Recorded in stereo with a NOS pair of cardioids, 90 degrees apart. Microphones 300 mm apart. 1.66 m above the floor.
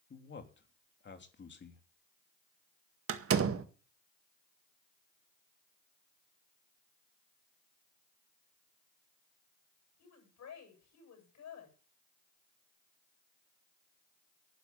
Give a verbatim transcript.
"What?" asked Lucy. He was brave. He was good.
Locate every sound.
0.1 s a man speaking: 35° left, 3 m
3.1 s a door slam: 50° right, 1.8 m
10.0 s a woman speaking: 65° left, 8.5 m